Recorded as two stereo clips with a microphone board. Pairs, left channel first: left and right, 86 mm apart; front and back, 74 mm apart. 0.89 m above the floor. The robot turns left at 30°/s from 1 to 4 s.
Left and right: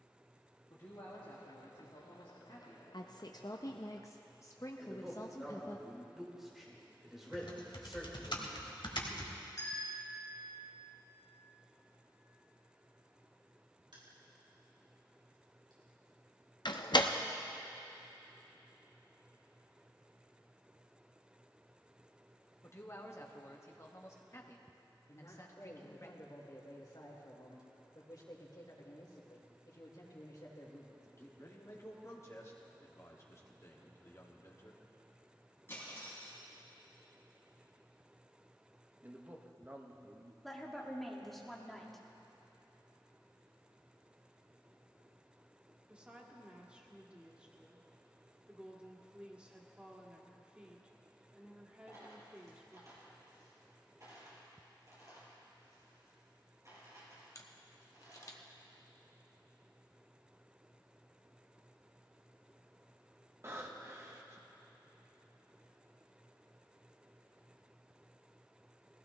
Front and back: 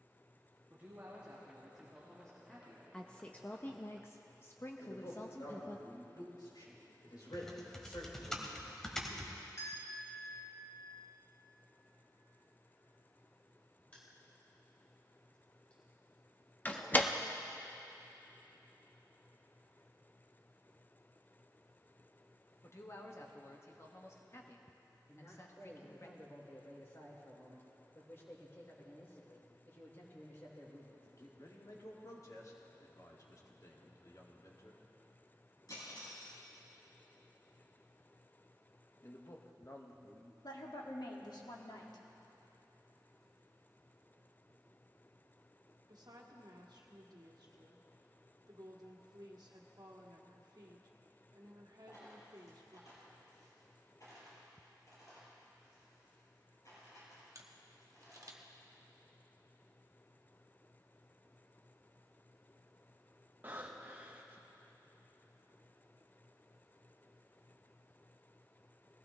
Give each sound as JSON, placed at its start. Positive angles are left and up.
{"t": 0.7, "sound": "a man speaking", "azimuth_deg": 120, "distance_m": 1.7}
{"t": 2.9, "sound": "a woman speaking", "azimuth_deg": 80, "distance_m": 0.6}
{"t": 4.8, "sound": "a man speaking", "azimuth_deg": -5, "distance_m": 4.0}
{"t": 7.3, "sound": "typing on a keyboard", "azimuth_deg": 85, "distance_m": 1.4}
{"t": 9.6, "sound": "a bell", "azimuth_deg": 45, "distance_m": 4.0}
{"t": 13.9, "sound": "crushing", "azimuth_deg": -70, "distance_m": 3.5}
{"t": 16.6, "sound": "a door slam", "azimuth_deg": 65, "distance_m": 0.6}
{"t": 22.6, "sound": "a man speaking", "azimuth_deg": 40, "distance_m": 1.4}
{"t": 25.1, "sound": "a man speaking", "azimuth_deg": 55, "distance_m": 3.0}
{"t": 31.2, "sound": "a man speaking", "azimuth_deg": 35, "distance_m": 1.9}
{"t": 35.7, "sound": "cutlery clinking", "azimuth_deg": 25, "distance_m": 4.0}
{"t": 39.0, "sound": "a man speaking", "azimuth_deg": -30, "distance_m": 1.1}
{"t": 40.4, "sound": "a woman speaking", "azimuth_deg": 5, "distance_m": 1.7}
{"t": 45.9, "sound": "a woman speaking", "azimuth_deg": -165, "distance_m": 1.7}
{"t": 51.9, "sound": "a dropped coin", "azimuth_deg": -40, "distance_m": 4.5}
{"t": 57.4, "sound": "a camera shutter", "azimuth_deg": 140, "distance_m": 1.0}
{"t": 63.4, "sound": "breathing", "azimuth_deg": -130, "distance_m": 1.1}